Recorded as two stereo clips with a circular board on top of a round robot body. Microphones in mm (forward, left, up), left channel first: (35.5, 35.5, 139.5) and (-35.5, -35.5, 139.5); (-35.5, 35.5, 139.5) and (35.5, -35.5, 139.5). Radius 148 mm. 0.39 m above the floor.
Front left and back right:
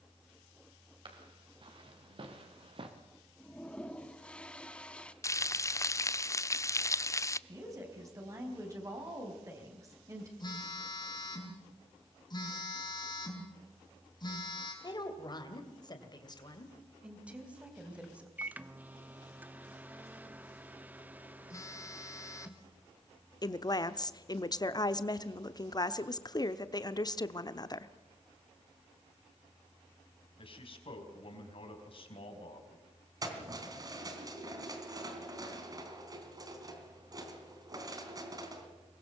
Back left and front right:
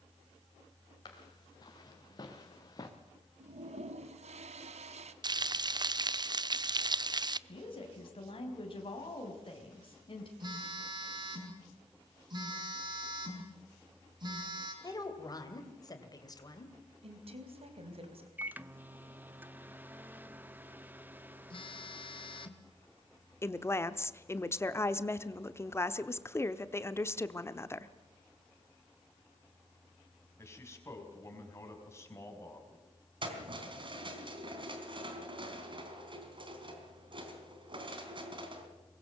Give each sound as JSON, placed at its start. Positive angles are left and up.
{"t": 1.1, "sound": "footsteps", "azimuth_deg": -175, "distance_m": 5.0}
{"t": 3.4, "sound": "a toilet flushing", "azimuth_deg": -35, "distance_m": 0.9}
{"t": 5.2, "sound": "frying", "azimuth_deg": -10, "distance_m": 0.7}
{"t": 7.5, "sound": "a woman speaking", "azimuth_deg": 165, "distance_m": 3.5}
{"t": 10.4, "sound": "a phone buzzing", "azimuth_deg": 0, "distance_m": 6.5}
{"t": 14.8, "sound": "a woman speaking", "azimuth_deg": 90, "distance_m": 2.5}
{"t": 17.0, "sound": "a woman speaking", "azimuth_deg": -55, "distance_m": 4.0}
{"t": 18.4, "sound": "a microwave", "azimuth_deg": -85, "distance_m": 1.1}
{"t": 21.5, "sound": "a phone buzzing", "azimuth_deg": 105, "distance_m": 1.7}
{"t": 23.4, "sound": "a woman speaking", "azimuth_deg": 80, "distance_m": 1.1}
{"t": 30.4, "sound": "a man speaking", "azimuth_deg": 75, "distance_m": 4.5}
{"t": 33.2, "sound": "keys jangling", "azimuth_deg": -80, "distance_m": 3.5}